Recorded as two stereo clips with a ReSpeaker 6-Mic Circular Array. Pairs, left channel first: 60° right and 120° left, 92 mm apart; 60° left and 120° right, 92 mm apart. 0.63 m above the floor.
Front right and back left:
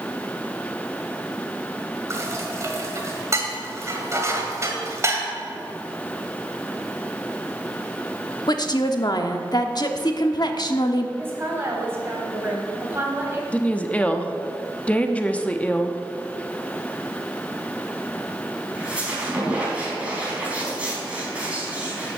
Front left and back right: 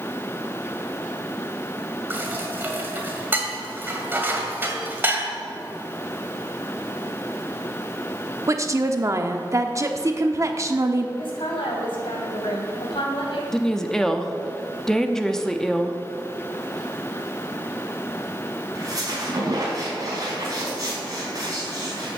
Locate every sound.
2.1 s dishes clattering: 175° left, 1.9 m
8.5 s a woman speaking: 75° right, 1.0 m
11.2 s a woman speaking: 60° left, 3 m
13.5 s a woman speaking: 15° right, 0.8 m
18.8 s a squeak: 165° right, 4 m